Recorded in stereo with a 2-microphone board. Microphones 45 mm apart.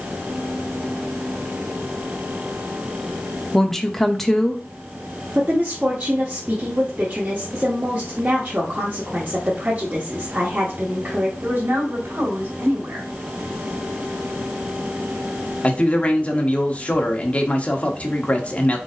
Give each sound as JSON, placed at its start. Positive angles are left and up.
{"t": 3.5, "sound": "a woman speaking", "side_deg": 5, "distance_m": 0.7}
{"t": 5.3, "sound": "a woman speaking", "side_deg": -45, "distance_m": 1.2}
{"t": 11.4, "sound": "a woman speaking", "side_deg": -65, "distance_m": 2.0}
{"t": 15.6, "sound": "a man speaking", "side_deg": 30, "distance_m": 0.9}